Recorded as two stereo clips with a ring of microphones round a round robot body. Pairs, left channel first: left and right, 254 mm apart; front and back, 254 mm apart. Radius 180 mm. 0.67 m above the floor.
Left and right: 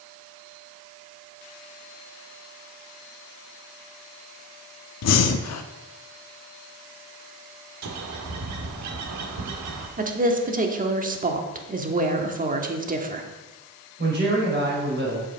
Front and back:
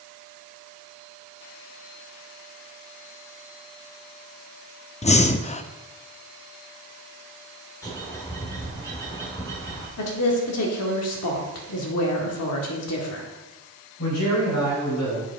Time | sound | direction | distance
5.0 | breathing | 65° left | 0.6 m
7.8 | a bird | 80° right | 1.1 m
10.0 | a woman speaking | 30° right | 1.3 m
14.0 | a man speaking | 45° right | 4 m